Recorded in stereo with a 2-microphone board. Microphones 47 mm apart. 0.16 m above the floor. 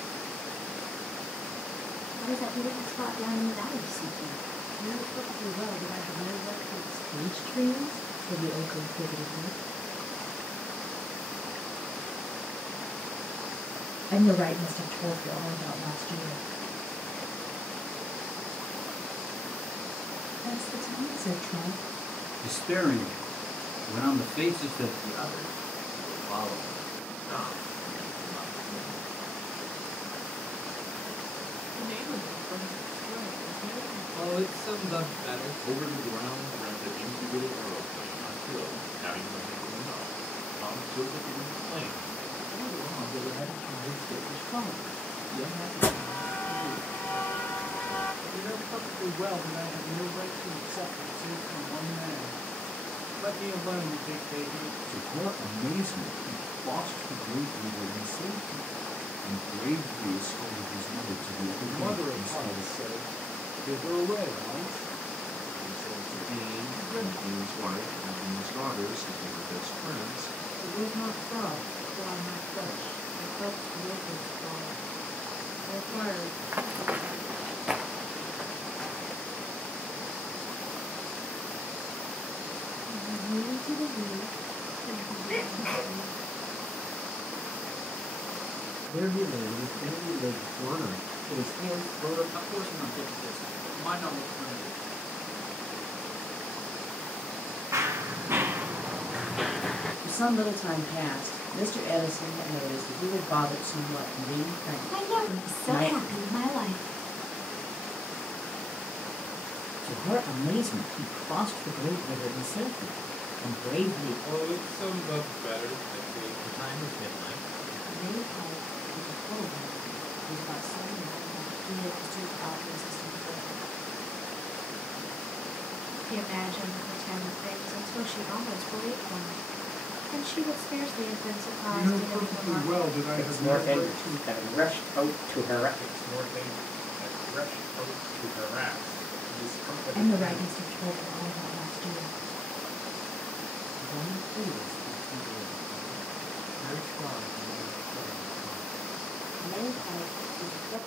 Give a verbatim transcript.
Mas aqui eles falam, tem a unidade disso aqui. Não, eu estou precisando mais ou menos aqueles mainstreams, seria o que eu poderia. And you're right, must have told you all about last year. That's the time, said Trump. Despairing when on the faces of the others will follow. Oh. The name of the first strike, isn't it? Oh, it sums up better. Over to the ground ran the incubated aeroplane on Hill, having nothing to know. Tom took it in the plane. Later on, they were headed to his sister's college. Young happy. We know perfectly well that I have no right to accept the suit from one man. Let me alone, big baby. To her amazement, he bossed her gravely within safety, and gravely escorted his mother to the other mother of Hollis said, give her away, Hollis. He said to Dean, and Dean's wife, and Dean's daughters, and they were best friends. It was not far, far not fresh. It helped to make us far. Or fired. To the there he lay with every leg fluttering, with his hands thrown up. Of course I'm not getting this. My number twenty. For some little time past, Mister Edison had noticed that he had bothered somewhat in being frank. I never was so Night. happy in my life. To her amazement, he crossed the great river in safety. And bravely. Oh, it sums up better at the time of midnight. The main part of the program was about seven o'clock. He had to do operating system before. He imagined the pretend things until she almost believed them. And she would scarcely have been surprised you know to perfectly well that I have more fingers that rushed out to her rack. It's more fingers that rushed out to her rack. And the writings have told her all about last year. One is very strong. The main part is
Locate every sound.
2.2 s a woman speaking: 40° left (ahead or behind), 2.0 m; by 4.4 s 10° right (ahead or behind), 1.6 m
4.8 s a man speaking: 30° left (ahead or behind), 3 m
7.1 s a woman speaking: 30° left (ahead or behind), 2 m
14.1 s a woman speaking: 45° left (ahead or behind), 2.5 m
20.4 s a woman speaking: 5° left (ahead or behind), 2 m
22.4 s a man speaking: 10° left (ahead or behind), 1.3 m
25.0 s a man speaking: 30° left (ahead or behind), 2 m
31.8 s a woman speaking: 30° right (ahead or behind), 1.5 m
34.1 s a man speaking: centre (ahead or behind), 1.4 m
35.6 s a man speaking: 10° right (ahead or behind), 2.0 m
42.5 s a man speaking: 15° left (ahead or behind), 2.5 m
45.8 s an alarm: 55° left (ahead or behind), 1.2 m
48.3 s a man speaking: 30° right (ahead or behind), 1.6 m
54.9 s a man speaking: 40° left (ahead or behind), 2.5 m
61.6 s a man speaking: 20° right (ahead or behind), 1.4 m
66.1 s a man speaking: 20° right (ahead or behind), 1.2 m
70.6 s a woman speaking: 35° left (ahead or behind), 1.4 m
76.4 s running footsteps: 55° right (ahead or behind), 0.8 m; by 79.2 s 20° left (ahead or behind), 1.4 m
82.9 s a woman speaking: 20° left (ahead or behind), 1.5 m
85.3 s a sneeze: 15° left (ahead or behind), 1.0 m
88.9 s a man speaking: 30° right (ahead or behind), 1.1 m
92.3 s a man speaking: 10° left (ahead or behind), 1.1 m
97.7 s running footsteps: 80° right, 0.8 m; by 99.9 s 15° left (ahead or behind), 0.8 m
100.0 s a woman speaking: 50° left (ahead or behind), 2.5 m
104.9 s a woman speaking: 5° left (ahead or behind), 1.2 m
109.8 s a man speaking: 15° left (ahead or behind), 1.9 m
114.2 s a man speaking: 20° left (ahead or behind), 2.5 m
116.4 s a man speaking: 25° left (ahead or behind), 2 m
117.9 s a woman speaking: 20° left (ahead or behind), 1.0 m
121.6 s a woman speaking: 5° left (ahead or behind), 1.2 m
126.1 s a woman speaking: 5° left (ahead or behind), 1.0 m
131.7 s a man speaking: 10° right (ahead or behind), 1.3 m
133.2 s a man speaking: 55° left (ahead or behind), 1.7 m
135.8 s a man speaking: 25° right (ahead or behind), 1.7 m
139.9 s a woman speaking: 15° left (ahead or behind), 2.5 m
143.8 s a man speaking: 30° left (ahead or behind), 3 m
149.4 s a woman speaking: 15° left (ahead or behind), 1.5 m